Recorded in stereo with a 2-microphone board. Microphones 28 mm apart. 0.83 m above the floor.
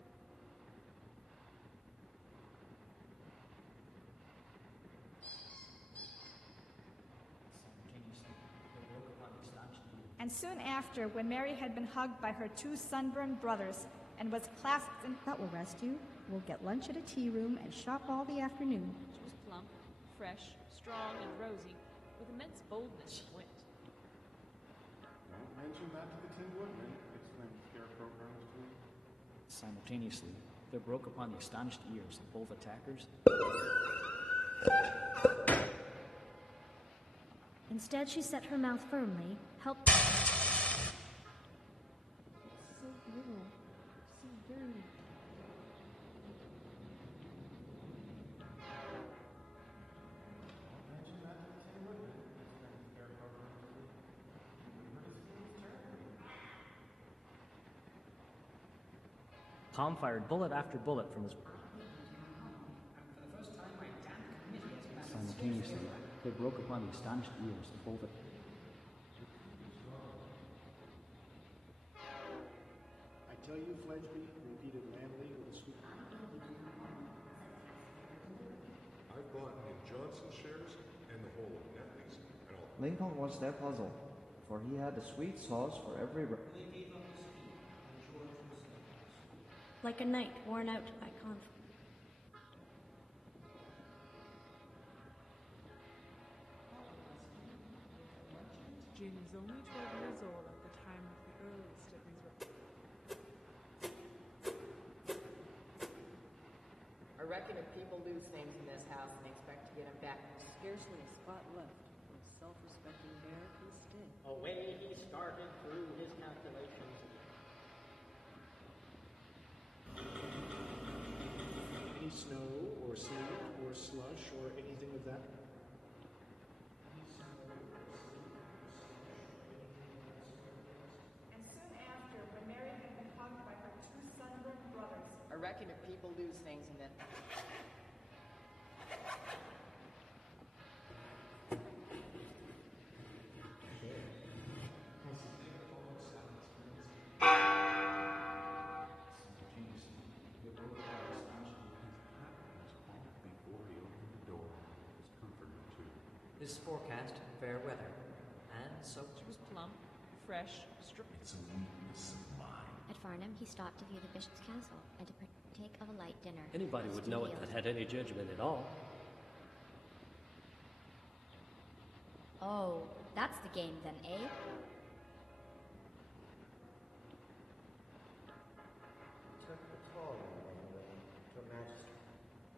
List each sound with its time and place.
5.2 s a squeak: 50° left (ahead or behind), 4 m
7.5 s a man speaking: 40° left (ahead or behind), 4 m
10.2 s a woman speaking: 25° left (ahead or behind), 0.7 m
15.3 s a woman speaking: 10° right (ahead or behind), 0.7 m
19.1 s a woman speaking: 10° right (ahead or behind), 0.8 m
23.1 s whispering: 15° left (ahead or behind), 0.7 m
25.3 s a man speaking: 60° right (ahead or behind), 2.0 m
29.5 s a man speaking: 5° right (ahead or behind), 1.1 m
33.3 s a scream: 55° left (ahead or behind), 0.9 m
35.5 s a gunshot: 70° left (ahead or behind), 0.6 m
37.7 s a woman speaking: 5° left (ahead or behind), 0.5 m
39.9 s frying: 60° left (ahead or behind), 1.0 m
42.4 s a woman speaking: 50° right (ahead or behind), 1.0 m
45.0 s a sliding door: 20° right (ahead or behind), 5 m
50.6 s a man speaking: 80° right, 5.5 m
56.2 s a cat meowing: 40° right (ahead or behind), 9 m
59.7 s a man speaking: 25° left (ahead or behind), 0.7 m
61.5 s a woman speaking: 35° left (ahead or behind), 7 m
62.9 s a man speaking: 10° left (ahead or behind), 5 m
65.0 s a man speaking: 35° left (ahead or behind), 1.1 m
68.2 s a man speaking: 50° left (ahead or behind), 9 m
73.3 s a man speaking: 60° right (ahead or behind), 2.5 m
75.8 s a woman speaking: 40° right (ahead or behind), 6.5 m
79.1 s a man speaking: 20° right (ahead or behind), 3 m
82.8 s a man speaking: 50° right (ahead or behind), 1.0 m
86.5 s a man speaking: 15° right (ahead or behind), 9 m
89.8 s a woman speaking: 60° left (ahead or behind), 1.1 m
96.7 s a woman speaking: 15° right (ahead or behind), 6.5 m
99.0 s a woman speaking: 25° left (ahead or behind), 0.9 m
102.4 s a whoosh: 10° right (ahead or behind), 1.5 m
107.2 s a woman speaking: 80° right, 2.5 m
110.2 s a woman speaking: 70° right (ahead or behind), 1.4 m
114.2 s a man speaking: 80° left, 2 m
119.9 s ticking: 45° right (ahead or behind), 6 m
121.9 s a man speaking: 40° right (ahead or behind), 2.5 m
126.9 s a man speaking: 30° left (ahead or behind), 8 m
131.3 s a woman speaking: 60° right (ahead or behind), 4 m
135.3 s a woman speaking: 30° left (ahead or behind), 1.4 m
137.0 s a zipper: 40° left (ahead or behind), 1.8 m
140.9 s cutlery clinking: 65° left (ahead or behind), 1.3 m
143.7 s a man speaking: 75° left (ahead or behind), 3 m
145.4 s a man speaking: 25° left (ahead or behind), 7 m
147.2 s a bell: 30° left (ahead or behind), 1.1 m
149.1 s a man speaking: 25° right (ahead or behind), 7.5 m
151.8 s a man speaking: 10° right (ahead or behind), 2.5 m
156.4 s a man speaking: 5° left (ahead or behind), 2.5 m
159.2 s a woman speaking: 15° left (ahead or behind), 1.1 m
161.1 s a man speaking: 10° right (ahead or behind), 3.5 m
162.9 s a woman speaking: 20° left (ahead or behind), 0.8 m
166.5 s a man speaking: 5° left (ahead or behind), 1.1 m
172.4 s a woman speaking: 15° right (ahead or behind), 0.9 m
179.3 s a man speaking: 75° left (ahead or behind), 3.5 m